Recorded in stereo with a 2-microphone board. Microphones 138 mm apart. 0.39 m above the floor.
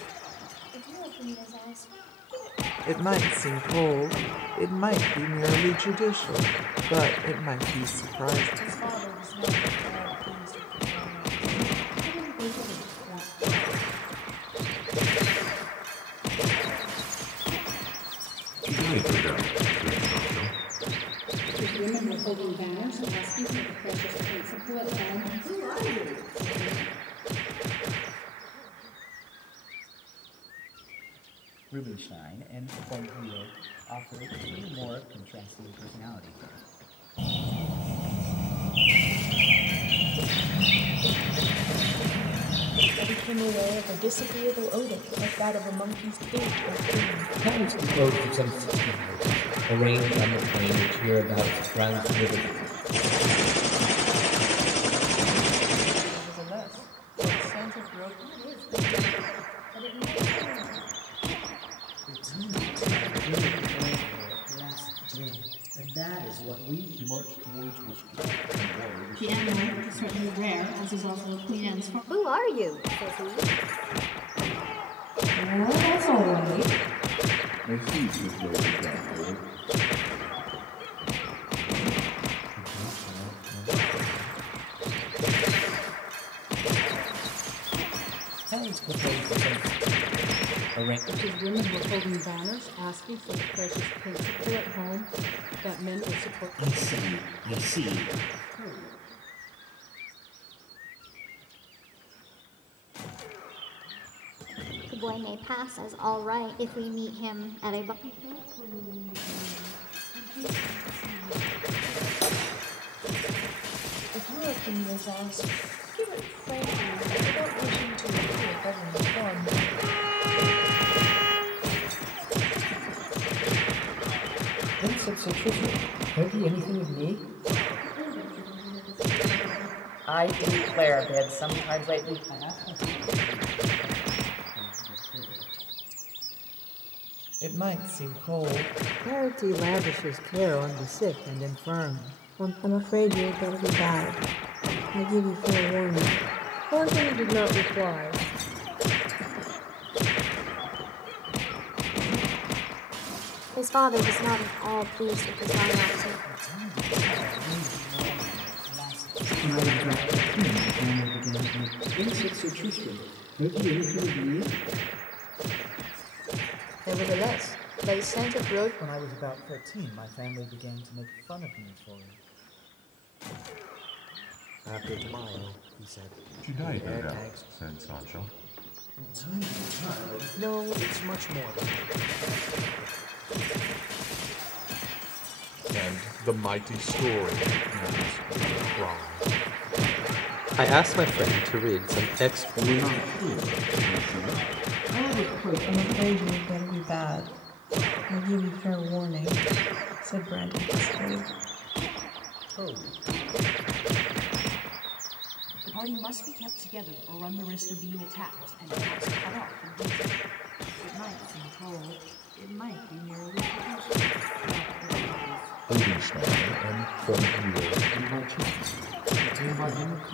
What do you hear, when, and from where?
0.7 s a woman speaking: 60° left (ahead or behind), 2.5 m
2.9 s a woman speaking: 15° left (ahead or behind), 0.8 m
8.6 s a woman speaking: 55° left (ahead or behind), 2 m
12.1 s a woman speaking: 20° left (ahead or behind), 6 m
18.6 s a man speaking: 20° left (ahead or behind), 4.5 m
21.5 s a woman speaking: 45° left (ahead or behind), 7.5 m
25.4 s a woman speaking: 10° left (ahead or behind), 7 m
31.7 s a man speaking: 10° left (ahead or behind), 2.0 m
37.2 s a bird: 60° left (ahead or behind), 2.5 m
43.0 s a woman speaking: 45° right (ahead or behind), 1.8 m
47.4 s a man speaking: 55° right (ahead or behind), 5.5 m
52.9 s typing on a keyboard: 55° left (ahead or behind), 9 m
56.1 s a woman speaking: 15° right (ahead or behind), 1.9 m
58.2 s a woman speaking: 45° left (ahead or behind), 3 m
62.1 s a man speaking: 30° left (ahead or behind), 5 m
67.0 s a man speaking: 45° right (ahead or behind), 2 m
69.2 s a woman speaking: 70° right (ahead or behind), 4 m
72.1 s a woman speaking: 10° left (ahead or behind), 1.0 m
75.4 s a woman speaking: 50° left (ahead or behind), 3 m
77.7 s a man speaking: 15° left (ahead or behind), 5 m
82.6 s a man speaking: 60° left (ahead or behind), 3 m
88.5 s a man speaking: 60° right (ahead or behind), 1.8 m
91.1 s a woman speaking: 35° right (ahead or behind), 1.1 m
96.6 s a man speaking: 60° right (ahead or behind), 3.5 m
98.5 s a man speaking: 25° left (ahead or behind), 5.5 m
104.9 s a woman speaking: 30° right (ahead or behind), 0.9 m
108.0 s a woman speaking: 55° right (ahead or behind), 5.5 m
112.2 s breaking glass: 50° left (ahead or behind), 7.5 m
114.1 s a woman speaking: 35° left (ahead or behind), 1.8 m
119.8 s a violin: 20° right (ahead or behind), 1.9 m
124.8 s a man speaking: 15° right (ahead or behind), 1.9 m
127.8 s a woman speaking: 60° left (ahead or behind), 6.5 m
130.1 s a woman speaking: 15° left (ahead or behind), 1.9 m
132.3 s a man speaking: 55° left (ahead or behind), 2.5 m
137.4 s a woman speaking: 55° right (ahead or behind), 1.3 m
139.1 s a man speaking: 25° right (ahead or behind), 0.9 m
142.6 s a woman speaking: 30° left (ahead or behind), 1.1 m
146.7 s a woman speaking: centre (ahead or behind), 1.1 m
153.6 s a woman speaking: 20° right (ahead or behind), 0.9 m
156.2 s a man speaking: 60° left (ahead or behind), 2.5 m
159.4 s a man speaking: 5° left (ahead or behind), 4.5 m
161.9 s a man speaking: 60° right (ahead or behind), 4.5 m
166.9 s a woman speaking: 25° right (ahead or behind), 1.1 m
168.8 s a man speaking: 30° left (ahead or behind), 1.5 m
174.7 s a man speaking: 25° right (ahead or behind), 1.1 m
176.4 s a man speaking: 20° left (ahead or behind), 2.5 m
179.0 s a man speaking: 35° left (ahead or behind), 6.5 m
180.4 s a man speaking: 25° right (ahead or behind), 1.0 m
185.7 s a man speaking: 5° left (ahead or behind), 1.0 m
190.6 s a man speaking: 5° right (ahead or behind), 0.8 m
192.6 s a man speaking: 10° left (ahead or behind), 3 m
195.7 s a woman speaking: 5° left (ahead or behind), 1.8 m
202.5 s a man speaking: 45° right (ahead or behind), 1.8 m
205.7 s a woman speaking: 5° left (ahead or behind), 3 m
210.8 s a woman speaking: 10° left (ahead or behind), 3.5 m
215.7 s a man speaking: 30° right (ahead or behind), 1.3 m
217.9 s a man speaking: 30° right (ahead or behind), 3.5 m